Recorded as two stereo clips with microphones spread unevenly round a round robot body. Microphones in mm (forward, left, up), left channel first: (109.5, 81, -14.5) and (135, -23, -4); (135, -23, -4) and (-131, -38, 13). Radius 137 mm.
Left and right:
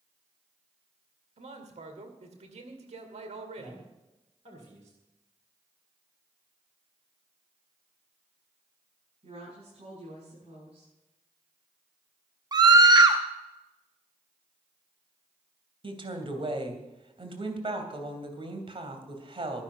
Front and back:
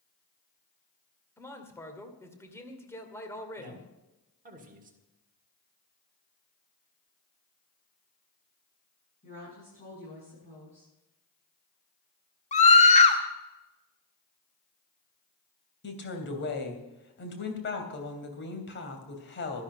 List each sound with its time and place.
1.4 s a man speaking: 75° right, 2 m
3.6 s a man speaking: 115° right, 2 m
9.2 s a woman speaking: 60° right, 6.5 m
12.5 s a scream: 45° right, 0.7 m
15.8 s a woman speaking: 45° right, 3 m